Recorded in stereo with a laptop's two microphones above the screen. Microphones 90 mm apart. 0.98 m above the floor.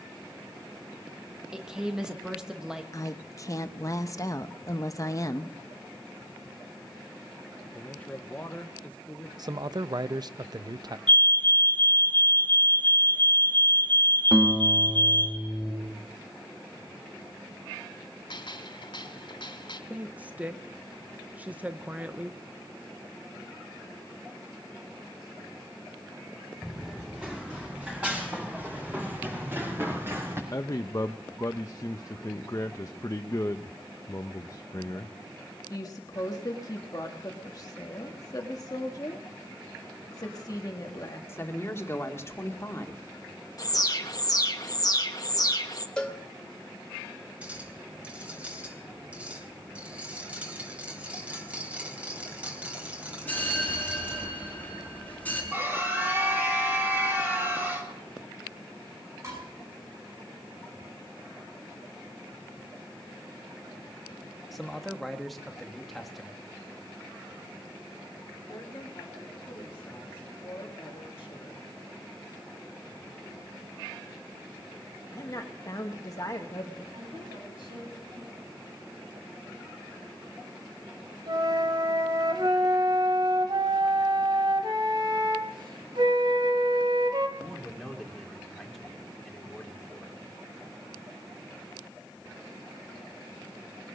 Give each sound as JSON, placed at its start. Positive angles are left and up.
{"t": 1.5, "sound": "a woman speaking", "side_deg": -5, "distance_m": 1.3}
{"t": 2.9, "sound": "a woman speaking", "side_deg": 35, "distance_m": 0.9}
{"t": 7.8, "sound": "a man speaking", "side_deg": 20, "distance_m": 0.8}
{"t": 9.4, "sound": "a man speaking", "side_deg": -50, "distance_m": 0.5}
{"t": 11.1, "sound": "a fire alarm", "side_deg": -60, "distance_m": 2.5}
{"t": 14.3, "sound": "a guitar", "side_deg": -15, "distance_m": 2.0}
{"t": 18.3, "sound": "a gunshot", "side_deg": 60, "distance_m": 2.0}
{"t": 19.9, "sound": "a woman speaking", "side_deg": -15, "distance_m": 0.7}
{"t": 26.6, "sound": "running footsteps", "side_deg": -10, "distance_m": 6.5}
{"t": 30.5, "sound": "a man speaking", "side_deg": 35, "distance_m": 0.6}
{"t": 35.7, "sound": "a woman speaking", "side_deg": 45, "distance_m": 1.5}
{"t": 41.3, "sound": "a woman speaking", "side_deg": 30, "distance_m": 1.9}
{"t": 43.6, "sound": "an alarm", "side_deg": 40, "distance_m": 1.2}
{"t": 46.0, "sound": "a cowbell", "side_deg": 10, "distance_m": 2.0}
{"t": 47.4, "sound": "a clink", "side_deg": -15, "distance_m": 3.5}
{"t": 53.2, "sound": "a bell", "side_deg": 20, "distance_m": 4.0}
{"t": 55.5, "sound": "a scream", "side_deg": -25, "distance_m": 3.5}
{"t": 59.2, "sound": "dishes clattering", "side_deg": -35, "distance_m": 6.0}
{"t": 64.5, "sound": "a man speaking", "side_deg": 0, "distance_m": 1.1}
{"t": 68.5, "sound": "a woman speaking", "side_deg": 35, "distance_m": 2.5}
{"t": 75.1, "sound": "a woman speaking", "side_deg": 40, "distance_m": 1.5}
{"t": 76.9, "sound": "a woman speaking", "side_deg": -85, "distance_m": 7.5}
{"t": 81.3, "sound": "a flute", "side_deg": -60, "distance_m": 1.2}
{"t": 87.4, "sound": "a man speaking", "side_deg": 0, "distance_m": 3.0}